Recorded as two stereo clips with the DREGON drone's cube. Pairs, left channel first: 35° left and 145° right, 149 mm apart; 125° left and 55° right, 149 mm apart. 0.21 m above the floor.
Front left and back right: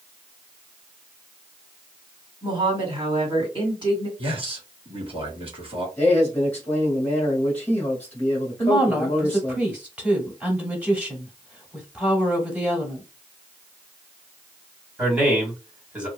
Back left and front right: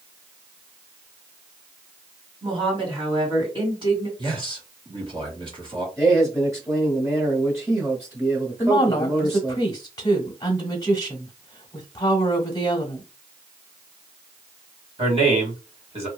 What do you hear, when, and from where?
2.4 s a woman speaking: 100° right, 2 m
4.2 s a man speaking: 105° right, 1.7 m
6.0 s a man speaking: 25° right, 1.5 m
8.6 s a woman speaking: 140° left, 1.0 m
15.0 s a man speaking: 70° right, 1.6 m